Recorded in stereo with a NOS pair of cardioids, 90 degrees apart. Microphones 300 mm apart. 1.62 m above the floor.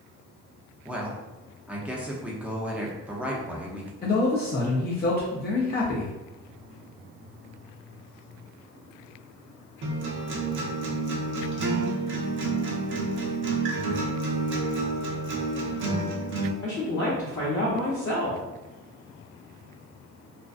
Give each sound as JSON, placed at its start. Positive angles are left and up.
{"t": 0.8, "sound": "a man speaking", "azimuth_deg": -5, "distance_m": 0.7}
{"t": 4.0, "sound": "a man speaking", "azimuth_deg": 30, "distance_m": 0.6}
{"t": 9.8, "sound": "a guitar", "azimuth_deg": -40, "distance_m": 0.7}
{"t": 16.6, "sound": "a woman speaking", "azimuth_deg": 40, "distance_m": 0.9}